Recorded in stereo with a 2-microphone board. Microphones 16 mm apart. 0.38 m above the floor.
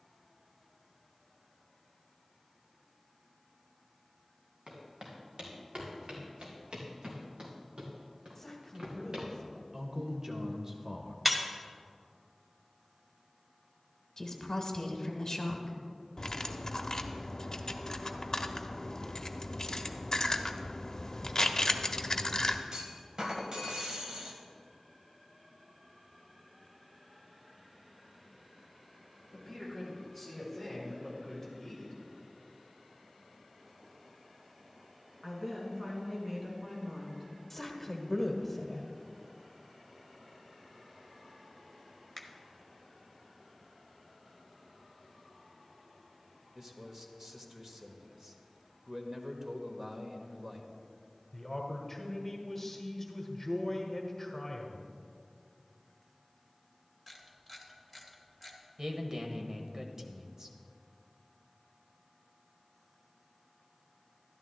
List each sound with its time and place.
4.7 s footsteps: 80° right, 4.5 m; by 9.3 s 55° right (ahead or behind), 3 m
8.3 s a woman speaking: 20° left (ahead or behind), 2.5 m
9.7 s a man speaking: 35° right (ahead or behind), 1.1 m
11.2 s breaking glass: 15° right (ahead or behind), 1.1 m
14.2 s a woman speaking: 35° left (ahead or behind), 1.3 m
16.2 s cutlery clinking: 35° left (ahead or behind), 0.6 m
22.7 s a clunk: 55° right (ahead or behind), 1.4 m
29.3 s a man speaking: centre (ahead or behind), 4.5 m
35.2 s a woman speaking: 20° right (ahead or behind), 3.5 m
37.5 s a woman speaking: 10° left (ahead or behind), 1.3 m
42.2 s a finger snap: centre (ahead or behind), 1.1 m
46.5 s a man speaking: 25° right (ahead or behind), 1.2 m
51.3 s a man speaking: 15° left (ahead or behind), 1.4 m
57.1 s a camera shutter: 5° right (ahead or behind), 1.6 m
58.8 s a man speaking: 35° right (ahead or behind), 1.3 m